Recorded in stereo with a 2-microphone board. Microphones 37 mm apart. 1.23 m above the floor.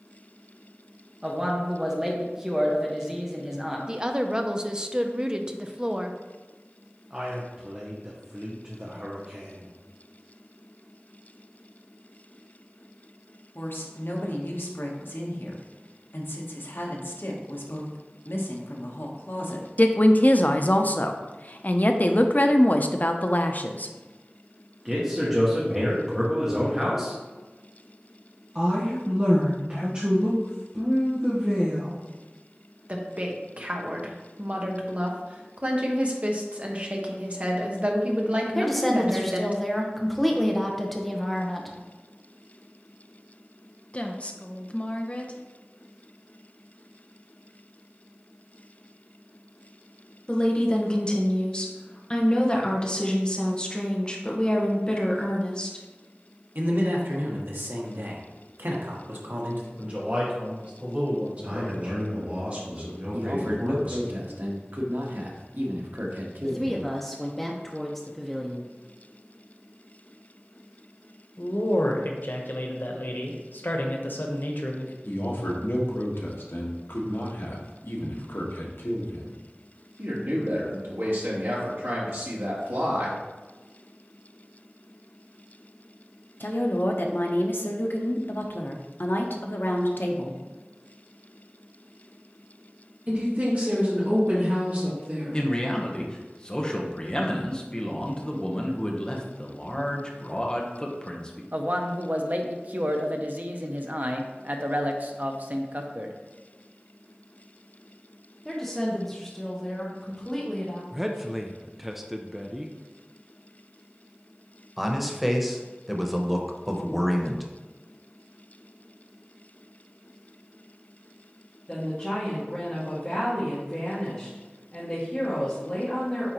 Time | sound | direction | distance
1.2 | a man speaking | 15° right (ahead or behind) | 1.0 m
3.9 | a woman speaking | 20° right (ahead or behind) | 0.6 m
7.1 | a man speaking | 30° right (ahead or behind) | 0.9 m
13.6 | a woman speaking | 75° left (ahead or behind) | 1.1 m
19.8 | a woman speaking | 50° left (ahead or behind) | 0.5 m
24.9 | a man speaking | 10° right (ahead or behind) | 1.2 m
28.6 | a woman speaking | 25° right (ahead or behind) | 1.2 m
32.9 | a woman speaking | 35° right (ahead or behind) | 1.1 m
38.5 | a woman speaking | centre (ahead or behind) | 1.0 m
43.9 | a woman speaking | 35° left (ahead or behind) | 0.7 m
50.3 | a woman speaking | 25° left (ahead or behind) | 1.1 m
56.5 | a man speaking | 60° right (ahead or behind) | 1.3 m
59.8 | a man speaking | 35° right (ahead or behind) | 1.7 m
61.4 | a man speaking | 40° right (ahead or behind) | 2.5 m
63.1 | a man speaking | 60° right (ahead or behind) | 1.3 m
66.4 | a woman speaking | 5° left (ahead or behind) | 0.6 m
71.4 | a man speaking | 60° left (ahead or behind) | 1.0 m
75.0 | a man speaking | 80° left | 1.3 m
80.0 | a man speaking | 80° right | 2.5 m
86.4 | a woman speaking | 70° left (ahead or behind) | 0.9 m
93.1 | a woman speaking | 45° right (ahead or behind) | 2.5 m
95.3 | a man speaking | 20° left (ahead or behind) | 1.0 m
101.5 | a man speaking | 45° right (ahead or behind) | 0.7 m
108.5 | a woman speaking | 5° left (ahead or behind) | 1.1 m
110.9 | a man speaking | 5° right (ahead or behind) | 0.5 m
114.8 | a man speaking | centre (ahead or behind) | 0.8 m
121.7 | a woman speaking | 30° left (ahead or behind) | 1.8 m